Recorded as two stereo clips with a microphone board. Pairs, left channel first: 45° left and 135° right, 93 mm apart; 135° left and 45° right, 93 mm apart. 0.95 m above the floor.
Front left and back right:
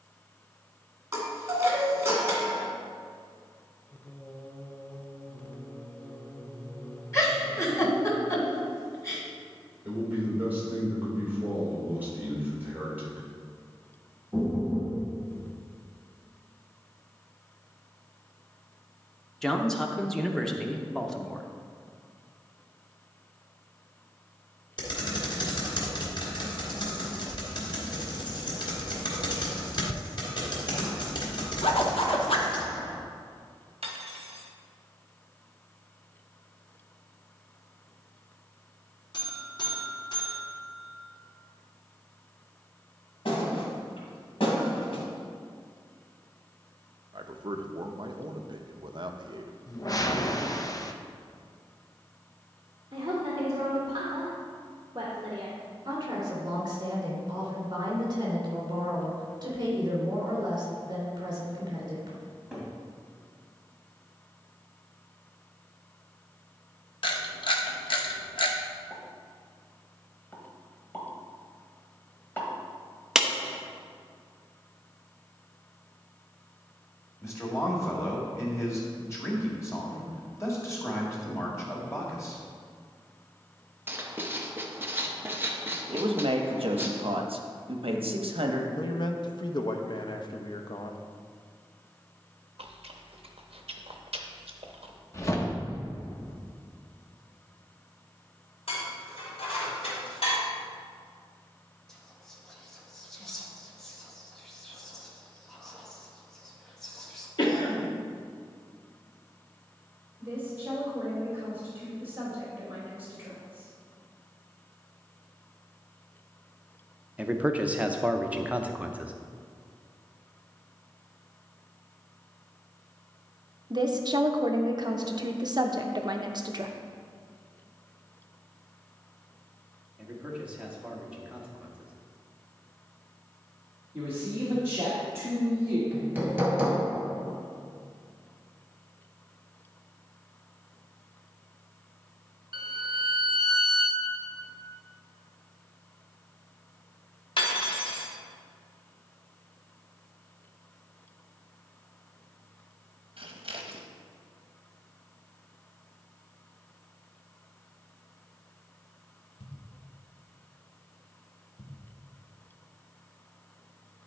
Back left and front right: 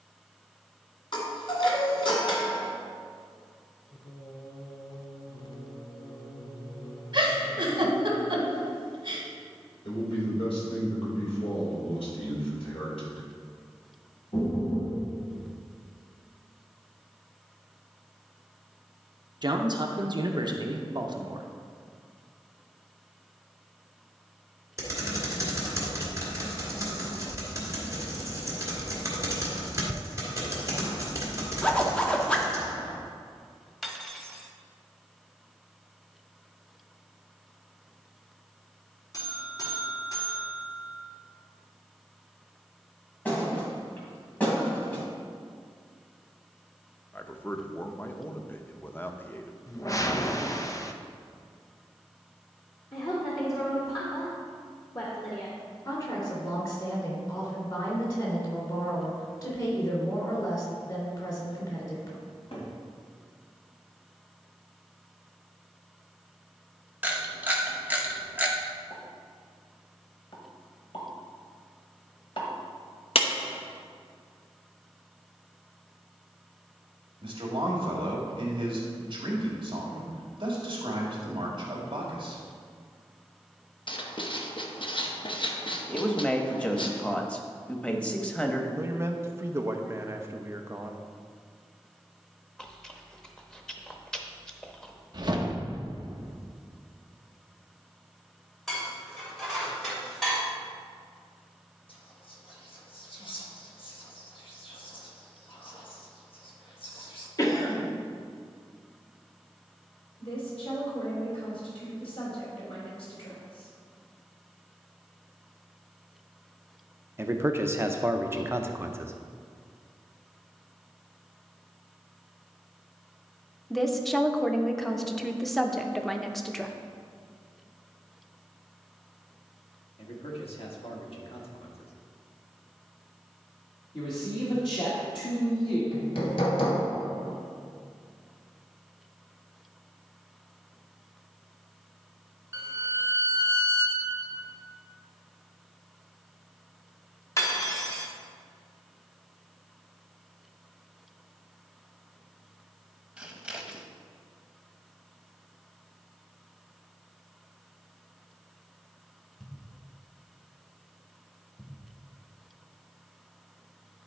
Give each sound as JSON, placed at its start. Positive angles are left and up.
{"t": 1.1, "sound": "a chime", "azimuth_deg": 165, "distance_m": 2.0}
{"t": 3.9, "sound": "singing", "azimuth_deg": 110, "distance_m": 0.7}
{"t": 7.1, "sound": "a giggle", "azimuth_deg": -15, "distance_m": 1.7}
{"t": 9.8, "sound": "a man speaking", "azimuth_deg": 150, "distance_m": 3.0}
{"t": 14.3, "sound": "knocking", "azimuth_deg": 140, "distance_m": 2.5}
{"t": 19.4, "sound": "a man speaking", "azimuth_deg": -40, "distance_m": 0.7}
{"t": 24.8, "sound": "typing on a keyboard", "azimuth_deg": 10, "distance_m": 2.5}
{"t": 31.6, "sound": "a zipper", "azimuth_deg": 55, "distance_m": 0.9}
{"t": 33.8, "sound": "cutlery clinking", "azimuth_deg": -140, "distance_m": 0.8}
{"t": 39.1, "sound": "a buzzer", "azimuth_deg": 85, "distance_m": 3.0}
{"t": 43.2, "sound": "a thud", "azimuth_deg": 60, "distance_m": 2.5}
{"t": 47.1, "sound": "a man speaking", "azimuth_deg": -160, "distance_m": 0.6}
{"t": 49.7, "sound": "a whoosh", "azimuth_deg": 85, "distance_m": 0.5}
{"t": 52.9, "sound": "a woman speaking", "azimuth_deg": 180, "distance_m": 1.2}
{"t": 55.9, "sound": "a woman speaking", "azimuth_deg": 180, "distance_m": 3.0}
{"t": 62.2, "sound": "a cupboard door", "azimuth_deg": 135, "distance_m": 3.0}
{"t": 67.0, "sound": "a camera shutter", "azimuth_deg": 25, "distance_m": 0.9}
{"t": 68.9, "sound": "a pop", "azimuth_deg": 110, "distance_m": 1.5}
{"t": 73.2, "sound": "a clap", "azimuth_deg": 140, "distance_m": 0.8}
{"t": 77.2, "sound": "a man speaking", "azimuth_deg": -15, "distance_m": 2.0}
{"t": 83.9, "sound": "writing", "azimuth_deg": 160, "distance_m": 0.8}
{"t": 85.9, "sound": "a man speaking", "azimuth_deg": -150, "distance_m": 0.9}
{"t": 88.8, "sound": "a man speaking", "azimuth_deg": 15, "distance_m": 0.7}
{"t": 92.6, "sound": "chewing", "azimuth_deg": -145, "distance_m": 0.7}
{"t": 95.1, "sound": "a whoosh", "azimuth_deg": -10, "distance_m": 0.8}
{"t": 98.7, "sound": "dishes clattering", "azimuth_deg": 45, "distance_m": 3.0}
{"t": 101.9, "sound": "whispering", "azimuth_deg": 130, "distance_m": 1.7}
{"t": 107.4, "sound": "a cough", "azimuth_deg": 80, "distance_m": 1.7}
{"t": 110.2, "sound": "a woman speaking", "azimuth_deg": 155, "distance_m": 3.0}
{"t": 117.2, "sound": "a man speaking", "azimuth_deg": -75, "distance_m": 0.5}
{"t": 123.7, "sound": "a woman speaking", "azimuth_deg": -140, "distance_m": 0.6}
{"t": 130.0, "sound": "a man speaking", "azimuth_deg": 145, "distance_m": 1.5}
{"t": 133.9, "sound": "a man speaking", "azimuth_deg": 160, "distance_m": 1.6}
{"t": 135.9, "sound": "hammering", "azimuth_deg": 155, "distance_m": 1.2}
{"t": 142.5, "sound": "a violin", "azimuth_deg": -105, "distance_m": 0.7}
{"t": 147.4, "sound": "cutlery clinking", "azimuth_deg": 75, "distance_m": 1.1}
{"t": 153.2, "sound": "scissors", "azimuth_deg": -125, "distance_m": 0.8}
{"t": 159.4, "sound": "a thud", "azimuth_deg": 50, "distance_m": 1.5}